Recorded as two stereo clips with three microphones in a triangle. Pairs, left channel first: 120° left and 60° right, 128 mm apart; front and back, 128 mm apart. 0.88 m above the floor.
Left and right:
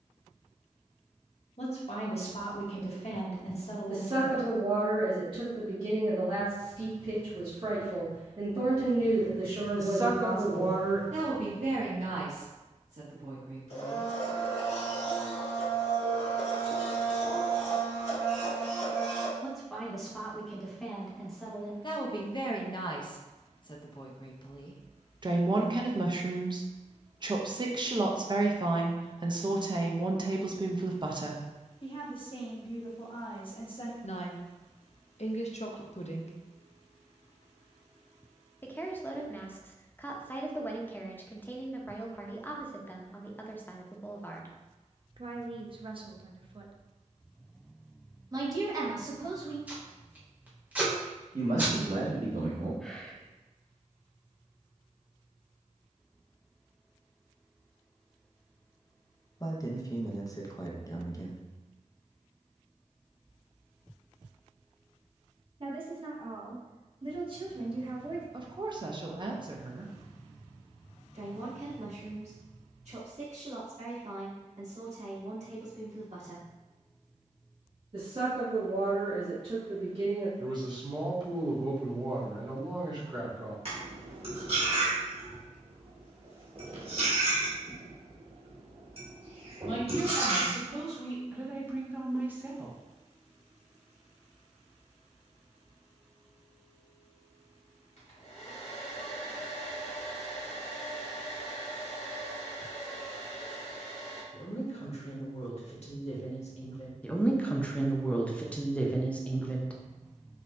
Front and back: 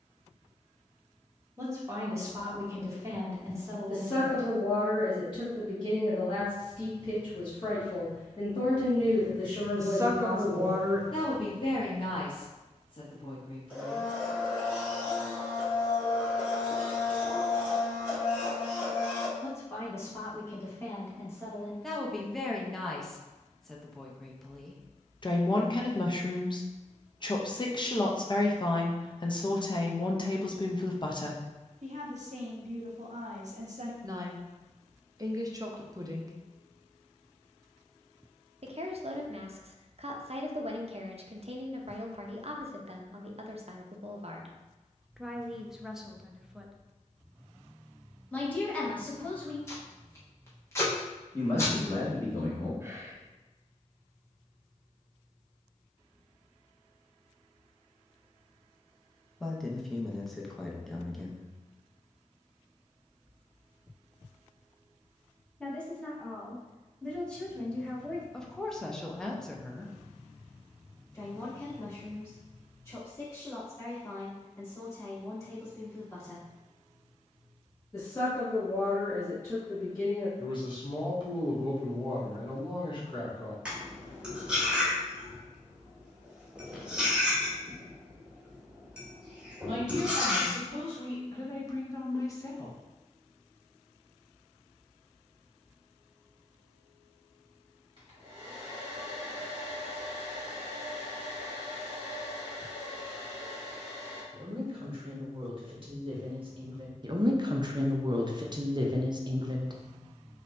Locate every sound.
1.6 s a woman speaking: 120° left, 1.1 m
3.9 s a woman speaking: 35° right, 1.0 m
9.8 s a woman speaking: 115° right, 0.6 m
11.1 s a woman speaking: 45° right, 0.9 m
13.7 s a blender: 100° left, 1.7 m
19.4 s a woman speaking: 35° left, 0.9 m
21.8 s a woman speaking: 85° left, 0.6 m
25.2 s a woman speaking: 30° right, 0.5 m
31.8 s a woman speaking: 165° left, 0.9 m
34.0 s a woman speaking: 125° left, 0.5 m
38.6 s a woman speaking: 170° right, 0.5 m
45.2 s a woman speaking: 95° right, 0.5 m
48.3 s a woman speaking: 65° right, 0.9 m
49.7 s tape being pulled: 5° right, 0.9 m
51.3 s a man speaking: 70° right, 1.7 m
52.8 s whispering: 165° right, 0.5 m
59.4 s a man speaking: 85° left, 0.6 m
65.6 s a woman speaking: 80° right, 1.0 m
68.3 s a woman speaking: 85° right, 0.6 m
71.1 s a woman speaking: 65° right, 1.8 m
77.9 s a woman speaking: 55° right, 1.0 m
80.4 s a man speaking: 25° right, 1.1 m
83.7 s cutlery clinking: 95° right, 1.1 m
89.6 s a woman speaking: 40° right, 1.5 m
91.3 s a woman speaking: 5° right, 0.7 m
98.0 s a hair dryer: 135° left, 1.3 m
104.3 s a woman speaking: 140° left, 1.0 m
107.0 s a woman speaking: 170° right, 0.5 m